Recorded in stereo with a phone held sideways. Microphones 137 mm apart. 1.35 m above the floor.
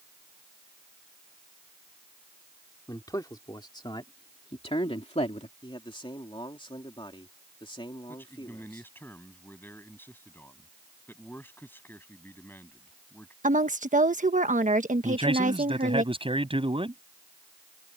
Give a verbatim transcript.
When Teufelsborst saw it, he turned and fled with a... He had the same long, slender body, the same long feelers. Such ignominious terms were there insisted on, that worse could scarcely be demanded. Were Amongst those who were honored in patronizing that her... that the head was carried to the wood?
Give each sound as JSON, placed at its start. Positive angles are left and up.
{"t": 2.9, "sound": "a man speaking", "side_deg": 25}
{"t": 5.6, "sound": "a man speaking", "side_deg": 40}
{"t": 8.1, "sound": "a man speaking", "side_deg": 15}
{"t": 13.4, "sound": "a woman speaking", "side_deg": -70}
{"t": 15.0, "sound": "a man speaking", "side_deg": -40}